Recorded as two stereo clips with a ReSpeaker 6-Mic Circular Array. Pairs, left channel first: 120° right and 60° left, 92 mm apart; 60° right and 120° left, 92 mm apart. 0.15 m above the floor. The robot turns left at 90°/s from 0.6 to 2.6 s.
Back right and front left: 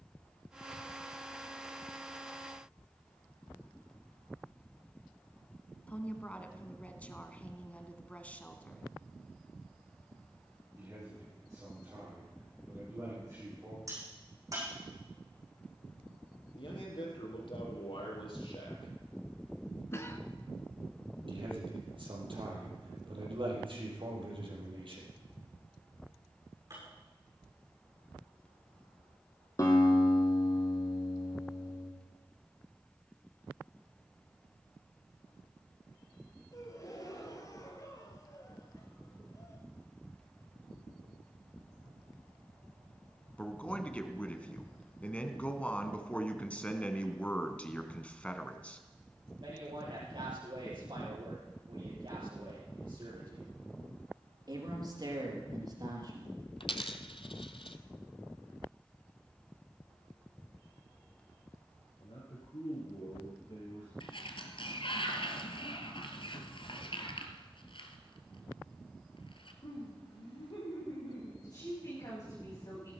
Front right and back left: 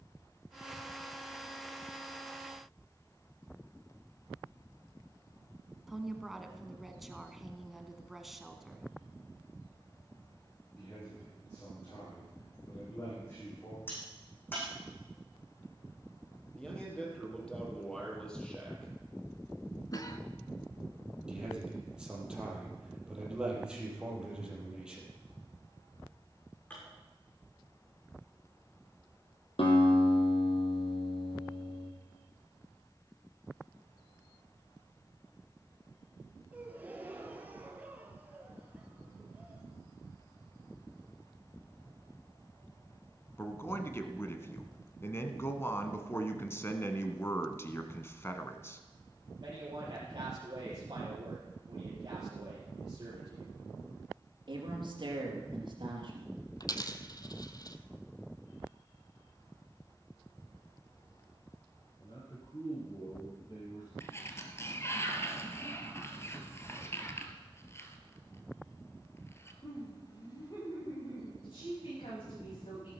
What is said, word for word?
Ponya brought it from the red jar hanging under the brush shelter. He had some time, but at length she spoke. The young inventor looked out of the wireless shack. He hesitated some time, but at length she informed the determination. But we're going to get rid of you, and then go on before you can send any word to your Confederates. Many a one hath cast away his final word, when he had cast away his servitude. Abram stared in astonishment. Not the cruel world they were. She think I was to be so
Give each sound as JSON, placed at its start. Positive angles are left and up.
{"t": 5.9, "sound": "a woman speaking", "azimuth_deg": -160, "distance_m": 1.1}
{"t": 10.8, "sound": "a man speaking", "azimuth_deg": 0, "distance_m": 8.0}
{"t": 13.9, "sound": "a crack", "azimuth_deg": 5, "distance_m": 7.5}
{"t": 16.5, "sound": "a man speaking", "azimuth_deg": -140, "distance_m": 4.0}
{"t": 19.9, "sound": "a cough", "azimuth_deg": -75, "distance_m": 1.4}
{"t": 21.3, "sound": "a man speaking", "azimuth_deg": 40, "distance_m": 4.5}
{"t": 26.7, "sound": "dishes clattering", "azimuth_deg": 10, "distance_m": 8.0}
{"t": 29.6, "sound": "a guitar", "azimuth_deg": -65, "distance_m": 3.0}
{"t": 36.5, "sound": "a gasp", "azimuth_deg": -170, "distance_m": 1.5}
{"t": 43.4, "sound": "a man speaking", "azimuth_deg": -65, "distance_m": 1.1}
{"t": 49.4, "sound": "a man speaking", "azimuth_deg": 80, "distance_m": 4.5}
{"t": 54.5, "sound": "a man speaking", "azimuth_deg": 95, "distance_m": 3.5}
{"t": 56.6, "sound": "a dropped coin", "azimuth_deg": -105, "distance_m": 0.8}
{"t": 62.0, "sound": "a man speaking", "azimuth_deg": -95, "distance_m": 4.5}
{"t": 64.0, "sound": "a sliding door", "azimuth_deg": -120, "distance_m": 1.3}
{"t": 69.6, "sound": "laughter", "azimuth_deg": -100, "distance_m": 5.0}
{"t": 71.4, "sound": "a woman speaking", "azimuth_deg": -65, "distance_m": 9.0}